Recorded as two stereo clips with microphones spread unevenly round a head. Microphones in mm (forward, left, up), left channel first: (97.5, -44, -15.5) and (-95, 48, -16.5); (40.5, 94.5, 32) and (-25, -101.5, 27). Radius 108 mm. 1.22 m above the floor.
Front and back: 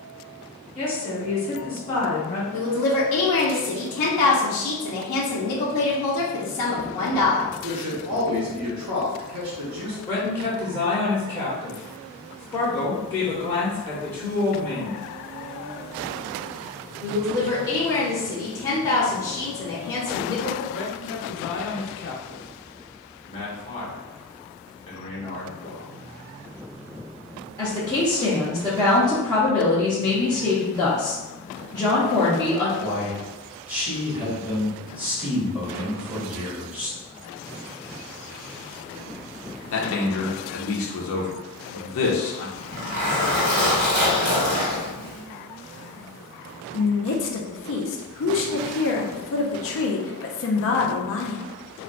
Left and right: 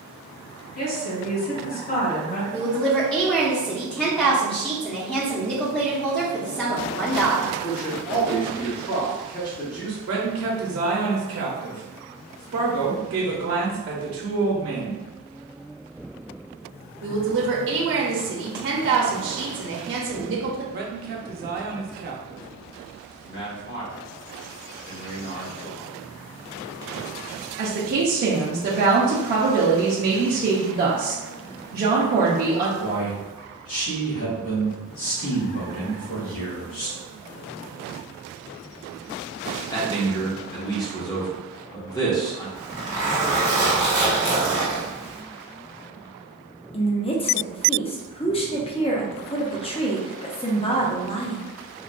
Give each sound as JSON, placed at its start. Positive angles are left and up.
{"t": 0.8, "sound": "a woman speaking", "azimuth_deg": 45, "distance_m": 2.0}
{"t": 2.5, "sound": "a woman speaking", "azimuth_deg": -15, "distance_m": 0.6}
{"t": 7.6, "sound": "a man speaking", "azimuth_deg": 140, "distance_m": 1.0}
{"t": 10.1, "sound": "a man speaking", "azimuth_deg": -95, "distance_m": 0.8}
{"t": 17.0, "sound": "a woman speaking", "azimuth_deg": -100, "distance_m": 0.8}
{"t": 20.7, "sound": "a man speaking", "azimuth_deg": -65, "distance_m": 0.7}
{"t": 23.2, "sound": "a man speaking", "azimuth_deg": 40, "distance_m": 1.3}
{"t": 27.6, "sound": "a woman speaking", "azimuth_deg": -95, "distance_m": 0.6}
{"t": 32.8, "sound": "a man speaking", "azimuth_deg": 70, "distance_m": 1.5}
{"t": 39.7, "sound": "a man speaking", "azimuth_deg": 0, "distance_m": 0.6}
{"t": 42.5, "sound": "a zipper", "azimuth_deg": -165, "distance_m": 1.3}
{"t": 46.7, "sound": "a woman speaking", "azimuth_deg": 5, "distance_m": 0.6}